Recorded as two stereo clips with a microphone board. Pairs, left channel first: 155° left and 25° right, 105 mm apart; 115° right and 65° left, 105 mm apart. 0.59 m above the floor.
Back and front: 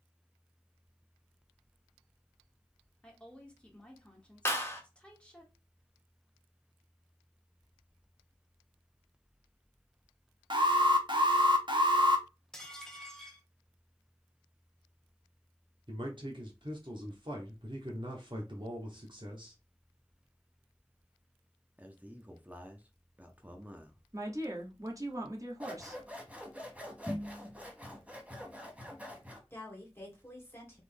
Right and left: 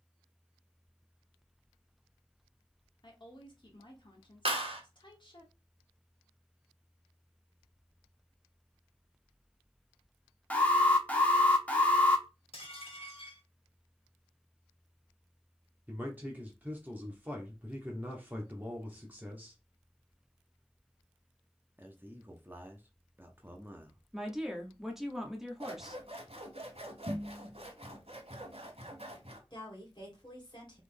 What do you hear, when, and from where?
3.0 s a woman speaking: 125° right, 1.6 m
4.5 s a clap: 90° left, 1.1 m
10.5 s an alarm: 40° right, 0.9 m
12.5 s dishes clattering: 120° right, 1.2 m
15.9 s a man speaking: 5° right, 0.9 m
21.8 s a man speaking: 25° left, 0.8 m
24.1 s a woman speaking: 15° right, 0.9 m
25.6 s scissors: 55° left, 1.1 m
29.5 s a woman speaking: 140° right, 1.9 m